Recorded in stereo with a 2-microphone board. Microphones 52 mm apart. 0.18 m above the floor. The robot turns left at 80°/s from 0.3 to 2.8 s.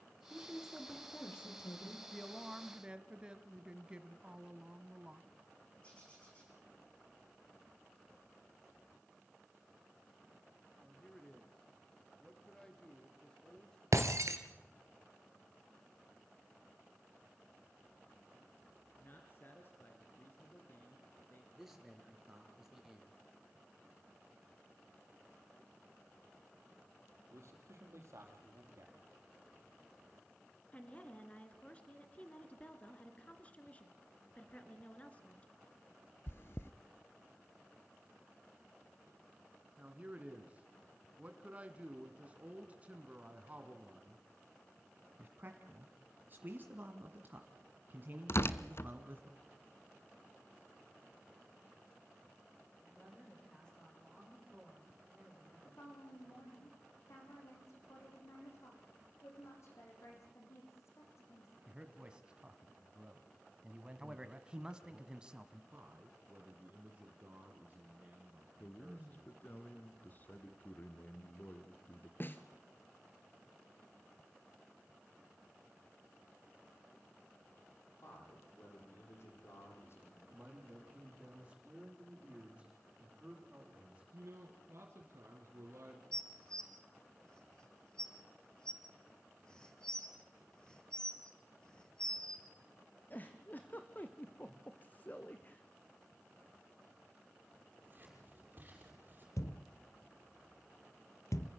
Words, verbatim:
He thinks that, of course, they'll totally be alarmed that, that we've been given all along the line. Now here it is. What should I do with this old Not satisfied with reasonable gain, they... This then, I thought, was the end. It was sufficiently solid to move together. Henrietta and I, of course, knew that Fiametta de Belleville had accomplished her mission, but apparently no one else did. Now here it is. What could I do with this old timber I hobble on? If practical, squeeze the bottom of the top, containing the timber followed with it. London had passed on long before. The following morning, Cameron and his reported at nine o'clock, with much better birds than he had suspected himself. He heard voices talking in the road, and he went. However, he must think of himself in five, whether the image of God is in man or the Women's Battalion decided to remain loyal to the king. Five, whether the image of God is in man. Mine that came down square into the ears and curved outwards. You know, lots of times we're live. Oh, silly.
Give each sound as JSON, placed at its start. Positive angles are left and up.
{"t": 0.3, "sound": "a woman speaking", "azimuth_deg": -140, "distance_m": 3.5}
{"t": 2.1, "sound": "a woman speaking", "azimuth_deg": 20, "distance_m": 1.1}
{"t": 5.8, "sound": "a bird", "side_deg": 20, "distance_m": 6.0}
{"t": 10.8, "sound": "a man speaking", "side_deg": 15, "distance_m": 3.0}
{"t": 13.9, "sound": "breaking glass", "side_deg": -70, "distance_m": 1.7}
{"t": 19.0, "sound": "a man speaking", "side_deg": 45, "distance_m": 2.5}
{"t": 21.6, "sound": "a man speaking", "side_deg": -5, "distance_m": 4.0}
{"t": 27.3, "sound": "a man speaking", "side_deg": -65, "distance_m": 4.5}
{"t": 30.7, "sound": "a woman speaking", "side_deg": 25, "distance_m": 2.0}
{"t": 36.3, "sound": "chewing", "side_deg": 50, "distance_m": 0.5}
{"t": 39.8, "sound": "a man speaking", "side_deg": -25, "distance_m": 2.0}
{"t": 45.2, "sound": "a man speaking", "side_deg": -40, "distance_m": 1.6}
{"t": 48.3, "sound": "tearing paper", "side_deg": 50, "distance_m": 0.8}
{"t": 52.8, "sound": "a woman speaking", "side_deg": 15, "distance_m": 9.0}
{"t": 55.6, "sound": "a woman speaking", "side_deg": 60, "distance_m": 8.5}
{"t": 61.7, "sound": "a man speaking", "side_deg": -20, "distance_m": 1.1}
{"t": 64.0, "sound": "a man speaking", "side_deg": -15, "distance_m": 1.1}
{"t": 65.7, "sound": "a man speaking", "side_deg": -30, "distance_m": 2.0}
{"t": 68.6, "sound": "a man speaking", "side_deg": 35, "distance_m": 2.0}
{"t": 72.2, "sound": "a snare drum", "side_deg": 40, "distance_m": 1.3}
{"t": 78.0, "sound": "a man speaking", "side_deg": 55, "distance_m": 9.5}
{"t": 80.3, "sound": "a man speaking", "side_deg": -20, "distance_m": 9.0}
{"t": 84.1, "sound": "a man speaking", "side_deg": -55, "distance_m": 3.0}
{"t": 86.1, "sound": "dishes clattering", "side_deg": 15, "distance_m": 2.5}
{"t": 93.1, "sound": "a giggle", "side_deg": 35, "distance_m": 1.7}
{"t": 97.8, "sound": "scissors", "side_deg": -35, "distance_m": 6.5}
{"t": 99.4, "sound": "a thud", "side_deg": 80, "distance_m": 1.1}